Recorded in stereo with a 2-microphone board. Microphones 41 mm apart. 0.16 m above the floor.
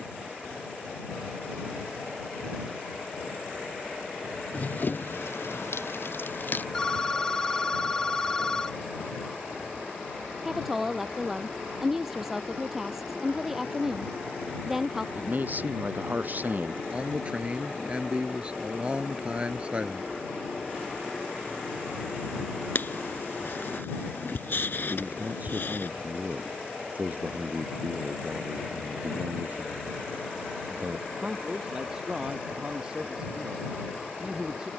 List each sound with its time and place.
4.5 s running footsteps: 40° left (ahead or behind); by 6.6 s 45° left (ahead or behind)
6.7 s a phone ringing: 15° left (ahead or behind)
10.4 s a woman speaking: 10° right (ahead or behind)
15.2 s a man speaking: 45° right (ahead or behind)
16.9 s a man speaking: 30° right (ahead or behind)
22.8 s writing: 60° left (ahead or behind)
24.9 s a man speaking: 40° right (ahead or behind)
31.2 s a man speaking: 20° right (ahead or behind)